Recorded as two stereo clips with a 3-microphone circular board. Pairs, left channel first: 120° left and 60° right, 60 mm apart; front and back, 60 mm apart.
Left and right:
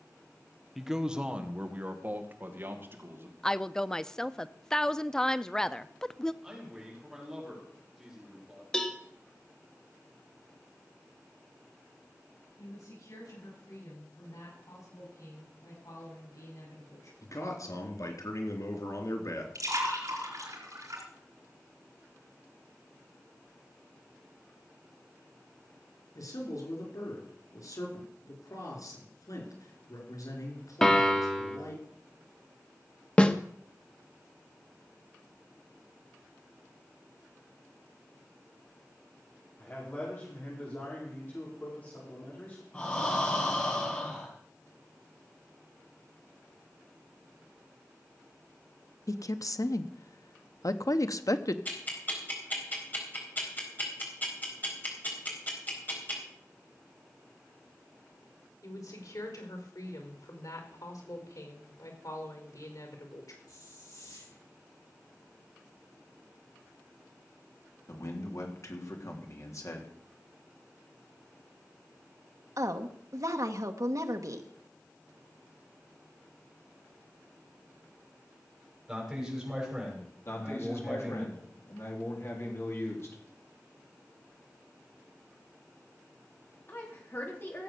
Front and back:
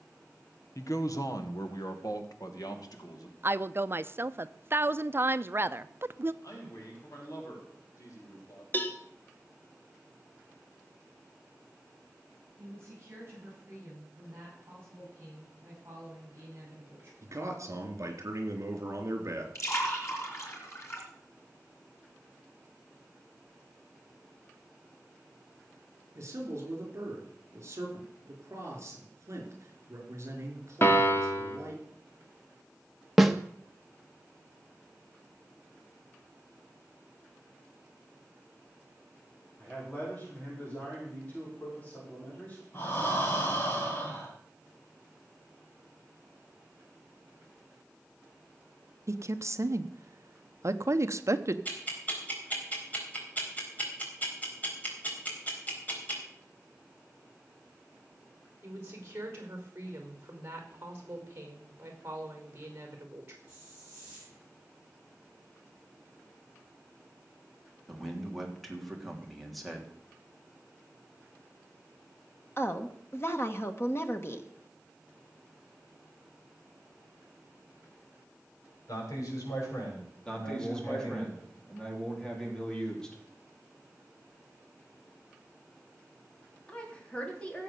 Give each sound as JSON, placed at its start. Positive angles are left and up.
{"t": 0.8, "sound": "a man speaking", "azimuth_deg": 30, "distance_m": 1.5}
{"t": 3.4, "sound": "a woman speaking", "azimuth_deg": -165, "distance_m": 0.6}
{"t": 6.4, "sound": "a man speaking", "azimuth_deg": 25, "distance_m": 5.0}
{"t": 8.7, "sound": "a cowbell", "azimuth_deg": 45, "distance_m": 1.5}
{"t": 12.6, "sound": "a woman speaking", "azimuth_deg": 130, "distance_m": 9.0}
{"t": 17.2, "sound": "a man speaking", "azimuth_deg": 145, "distance_m": 3.5}
{"t": 19.6, "sound": "a splash", "azimuth_deg": -35, "distance_m": 4.0}
{"t": 26.1, "sound": "a man speaking", "azimuth_deg": 140, "distance_m": 5.5}
{"t": 30.8, "sound": "a piano", "azimuth_deg": 40, "distance_m": 1.9}
{"t": 33.2, "sound": "a snare drum", "azimuth_deg": 100, "distance_m": 1.0}
{"t": 39.6, "sound": "a man speaking", "azimuth_deg": 70, "distance_m": 5.5}
{"t": 42.7, "sound": "breathing", "azimuth_deg": 55, "distance_m": 5.5}
{"t": 49.1, "sound": "a woman speaking", "azimuth_deg": 145, "distance_m": 1.0}
{"t": 51.6, "sound": "ticking", "azimuth_deg": 60, "distance_m": 4.0}
{"t": 58.6, "sound": "a woman speaking", "azimuth_deg": 125, "distance_m": 4.5}
{"t": 63.5, "sound": "a hiss", "azimuth_deg": 115, "distance_m": 8.0}
{"t": 67.9, "sound": "a man speaking", "azimuth_deg": 90, "distance_m": 3.0}
{"t": 72.6, "sound": "a woman speaking", "azimuth_deg": -45, "distance_m": 1.3}
{"t": 78.9, "sound": "a man speaking", "azimuth_deg": 25, "distance_m": 6.5}
{"t": 80.2, "sound": "a man speaking", "azimuth_deg": 75, "distance_m": 4.0}
{"t": 86.7, "sound": "a woman speaking", "azimuth_deg": 70, "distance_m": 4.0}